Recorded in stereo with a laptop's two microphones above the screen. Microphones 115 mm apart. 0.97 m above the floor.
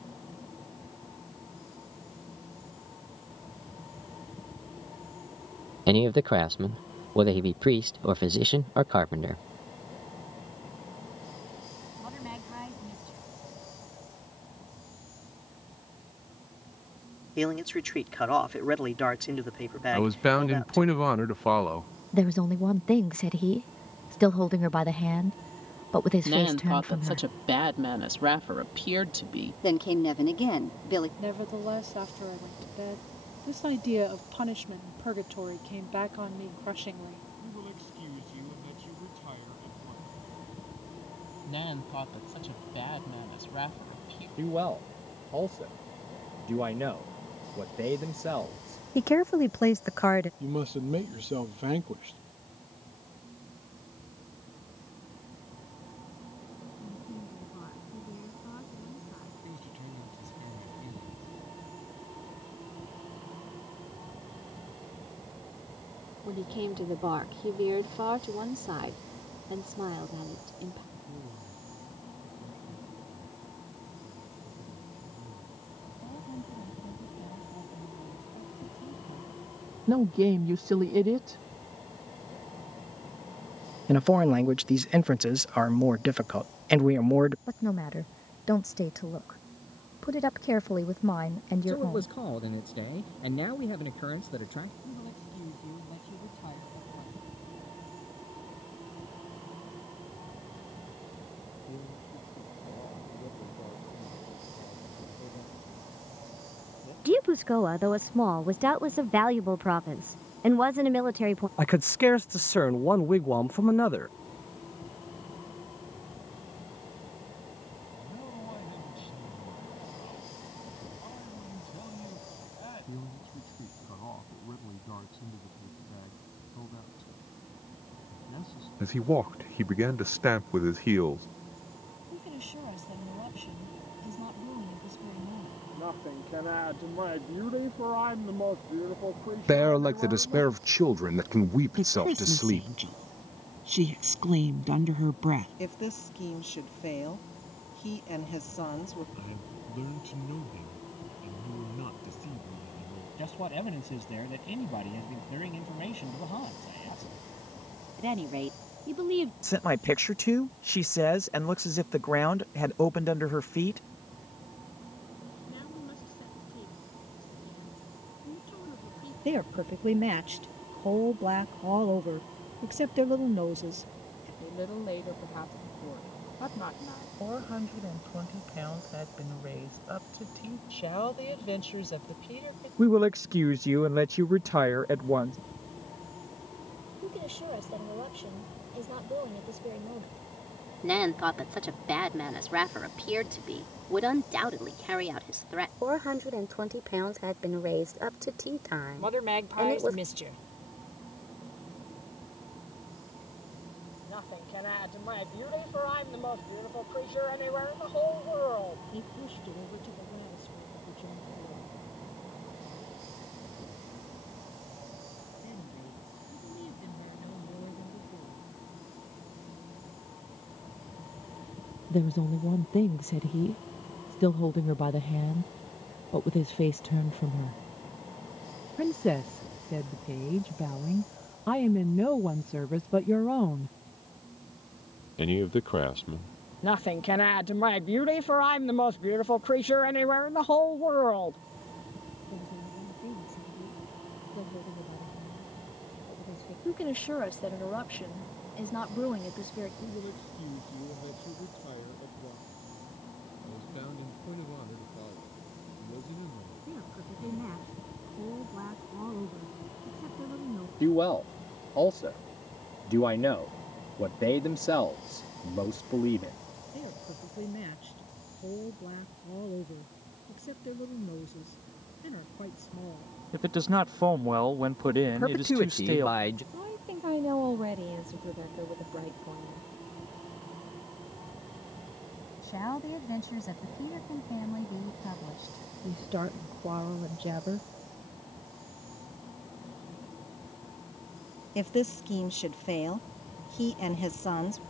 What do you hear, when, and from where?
5.9 s a man speaking: 45° right (ahead or behind)
12.0 s a woman speaking: 10° right (ahead or behind)
17.4 s a man speaking: 5° left (ahead or behind)
19.9 s a man speaking: 5° left (ahead or behind)
22.1 s a woman speaking: 10° left (ahead or behind)
26.2 s a woman speaking: 50° right (ahead or behind)
29.6 s a woman speaking: 45° left (ahead or behind)
31.2 s a woman speaking: 70° right (ahead or behind)
37.4 s a woman speaking: 70° right (ahead or behind)
41.5 s a woman speaking: 55° left (ahead or behind)
44.4 s a man speaking: 25° right (ahead or behind)
49.0 s a woman speaking: 25° left (ahead or behind)
50.4 s a man speaking: 60° right (ahead or behind)
56.8 s a woman speaking: 25° left (ahead or behind)
59.4 s a man speaking: 80° right
66.2 s a woman speaking: 45° right (ahead or behind)
70.9 s a man speaking: 70° right (ahead or behind)
76.0 s a woman speaking: 85° left
79.9 s a woman speaking: 30° right (ahead or behind)
83.9 s a man speaking: 5° right (ahead or behind)
87.5 s a woman speaking: 30° left (ahead or behind)
91.7 s a man speaking: 50° left (ahead or behind)
94.8 s a woman speaking: 65° left (ahead or behind)
101.7 s a man speaking: 50° left (ahead or behind)
107.0 s a woman speaking: 15° right (ahead or behind)
111.6 s a man speaking: 20° left (ahead or behind)
118.0 s a man speaking: 50° left (ahead or behind)
122.9 s a man speaking: 45° left (ahead or behind)
128.8 s a man speaking: 20° right (ahead or behind)
132.1 s a woman speaking: 85° right
135.8 s a woman speaking: 65° right (ahead or behind)
139.5 s a man speaking: 30° right (ahead or behind)
141.8 s a woman speaking: 80° right
145.6 s a woman speaking: 75° left (ahead or behind)
149.2 s a man speaking: 70° left (ahead or behind)
153.2 s a man speaking: 85° left
158.0 s a woman speaking: 70° right (ahead or behind)
159.4 s a man speaking: 25° left (ahead or behind)
165.5 s a woman speaking: 40° left (ahead or behind)
169.2 s a woman speaking: 80° right
174.4 s a woman speaking: 45° left (ahead or behind)
177.2 s a woman speaking: 20° right (ahead or behind)
180.7 s a woman speaking: 60° left (ahead or behind)
182.8 s a woman speaking: 30° right (ahead or behind)
187.0 s a woman speaking: 70° right (ahead or behind)
190.8 s a woman speaking: 10° right (ahead or behind)
195.8 s a woman speaking: 25° right (ahead or behind)
199.0 s a woman speaking: 80° right
204.1 s a woman speaking: 50° left (ahead or behind)
208.9 s a woman speaking: 55° left (ahead or behind)
215.4 s a woman speaking: 80° left
221.9 s a woman speaking: 65° left (ahead or behind)
228.8 s a woman speaking: 10° left (ahead or behind)
235.2 s a man speaking: 55° left (ahead or behind)
236.6 s a woman speaking: 55° left (ahead or behind)
242.3 s a woman speaking: 60° left (ahead or behind)
246.7 s a woman speaking: 15° left (ahead or behind)
249.8 s a woman speaking: 65° left (ahead or behind)
253.4 s a man speaking: 60° left (ahead or behind)
256.7 s a woman speaking: 20° right (ahead or behind)
260.8 s a man speaking: 35° left (ahead or behind)
266.7 s a woman speaking: 75° left (ahead or behind)
273.3 s a man speaking: 35° right (ahead or behind)
275.1 s a man speaking: 25° left (ahead or behind)
276.5 s a woman speaking: 55° right (ahead or behind)
282.4 s a woman speaking: 30° left (ahead or behind)
285.8 s a woman speaking: 50° right (ahead or behind)
291.6 s a woman speaking: 75° left (ahead or behind)